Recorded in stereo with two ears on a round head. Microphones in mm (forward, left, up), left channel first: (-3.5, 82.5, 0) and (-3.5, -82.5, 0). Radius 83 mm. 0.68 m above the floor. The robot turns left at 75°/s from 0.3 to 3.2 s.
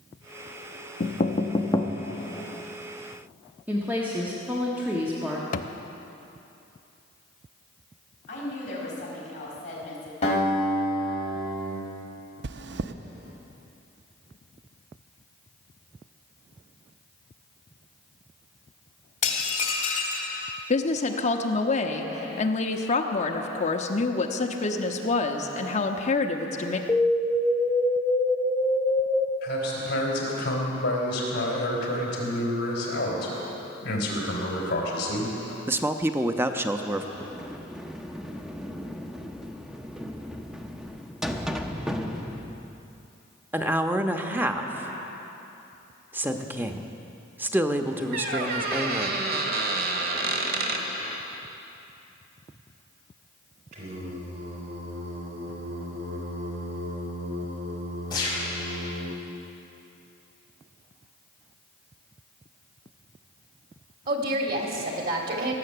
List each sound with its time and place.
1.0 s knocking: 45° left (ahead or behind), 0.7 m; by 1.9 s 5° left (ahead or behind), 0.7 m
3.7 s a woman speaking: 10° right (ahead or behind), 1.2 m
5.5 s a thud: 45° left (ahead or behind), 0.6 m
8.3 s a woman speaking: 40° left (ahead or behind), 4.5 m
10.2 s a guitar: 35° left (ahead or behind), 4.5 m
12.4 s chewing: 65° right (ahead or behind), 0.6 m
19.2 s dishes clattering: 35° left (ahead or behind), 1.7 m
20.7 s a woman speaking: 35° left (ahead or behind), 0.9 m
26.9 s an alarm: 10° left (ahead or behind), 2.5 m
29.4 s a man speaking: 60° left (ahead or behind), 3.5 m
35.7 s a man speaking: 10° right (ahead or behind), 0.5 m
37.1 s a sliding door: 5° right (ahead or behind), 0.7 m
43.5 s a woman speaking: 10° right (ahead or behind), 0.7 m
48.1 s a squeak: 50° right (ahead or behind), 1.2 m
53.7 s singing: 55° right (ahead or behind), 3.5 m
58.1 s a gunshot: 25° left (ahead or behind), 4.5 m
64.1 s a woman speaking: 50° right (ahead or behind), 2 m